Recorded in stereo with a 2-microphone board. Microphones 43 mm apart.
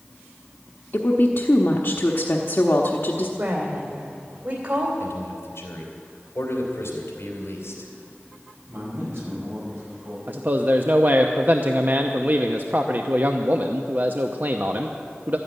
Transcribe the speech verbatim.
It would be too much to expect Sir Walter to despair. We called him with the jury, ordered the prisoner to be released. I suppose there's no way of preventing a man from leaving his property to a young woman who has no claim on him. Who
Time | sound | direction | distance
0.9 | a woman speaking | 65° left (ahead or behind) | 1.0 m
3.4 | a woman speaking | 55° right (ahead or behind) | 2.5 m
5.0 | a man speaking | 70° left (ahead or behind) | 3 m
8.7 | a man speaking | 60° right (ahead or behind) | 5 m
10.3 | a man speaking | 45° right (ahead or behind) | 0.7 m